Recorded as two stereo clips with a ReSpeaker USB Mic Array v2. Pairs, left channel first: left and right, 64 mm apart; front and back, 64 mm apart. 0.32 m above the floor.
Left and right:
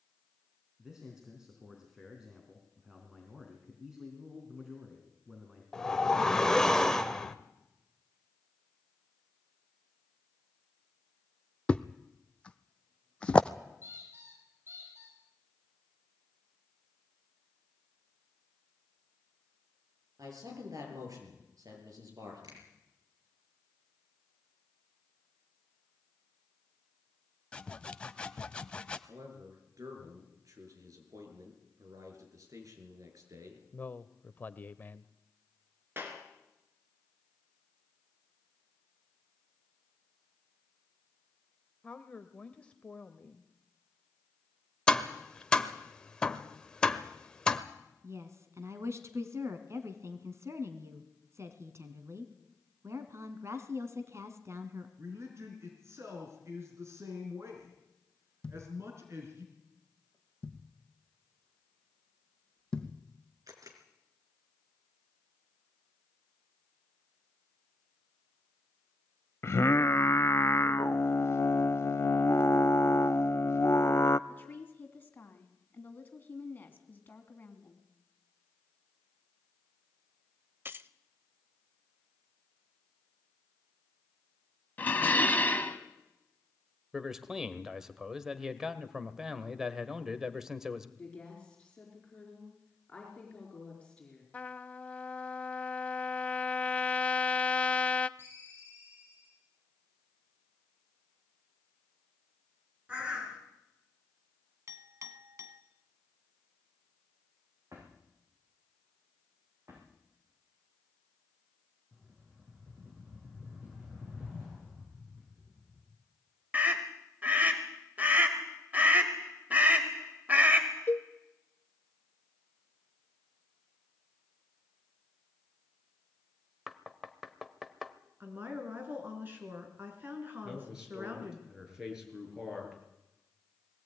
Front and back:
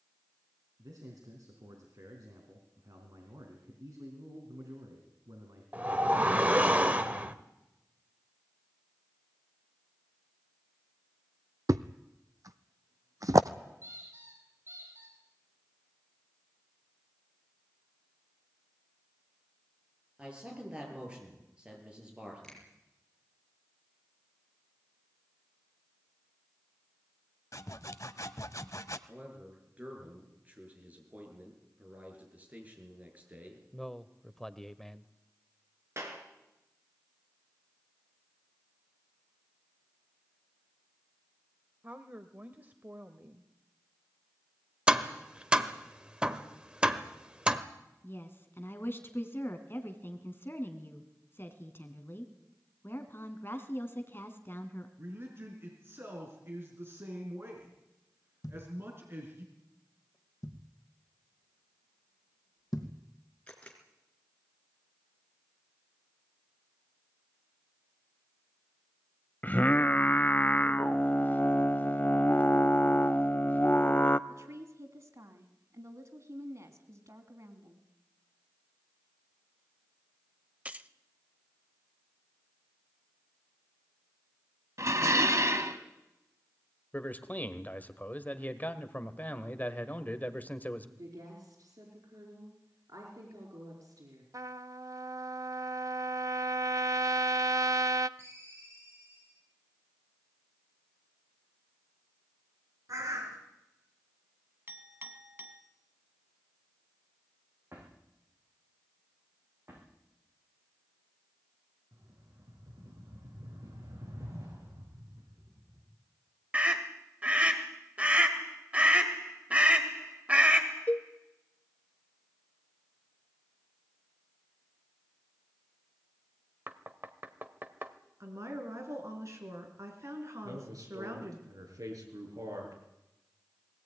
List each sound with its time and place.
0.8 s a man speaking: 170° right, 3.5 m
5.7 s a whoosh: 160° left, 1.1 m
11.7 s a thud: 160° left, 0.8 m
13.8 s a squeak: 135° right, 6.5 m
20.2 s a man speaking: 110° right, 8.5 m
22.4 s a finger snap: 80° right, 7.5 m
27.5 s sawing: 20° left, 0.8 m
29.1 s a man speaking: 115° right, 6 m
33.7 s a man speaking: 75° left, 0.9 m
36.0 s a clap: 140° right, 3.5 m
41.8 s a woman speaking: 145° left, 1.2 m
44.9 s tapping: 140° left, 1.3 m
48.0 s a woman speaking: 50° right, 2.5 m
55.0 s a man speaking: 130° right, 4 m
58.4 s a thud: 15° left, 2.5 m
63.5 s a camera shutter: 70° right, 3.5 m
69.4 s singing: 55° left, 0.6 m
74.3 s a woman speaking: 150° left, 3 m
80.7 s keys jangling: 120° right, 0.7 m
84.8 s dishes clattering: 150° left, 1.4 m
86.9 s a man speaking: 15° right, 1.4 m
91.0 s a woman speaking: 165° left, 5 m
94.3 s a trumpet: 160° left, 0.5 m
98.2 s a ringtone: 140° right, 9 m
102.9 s a bird: 160° right, 4.5 m
104.7 s a clink: 125° right, 1.5 m
107.7 s a drawer: 130° right, 9 m
111.9 s a rattle: 155° right, 8 m
116.5 s a scream: 130° right, 1.6 m
120.9 s a cowbell: 50° left, 0.5 m
126.7 s knocking: 175° right, 1.1 m
128.2 s a woman speaking: 145° right, 5 m
130.4 s a man speaking: 170° right, 6.5 m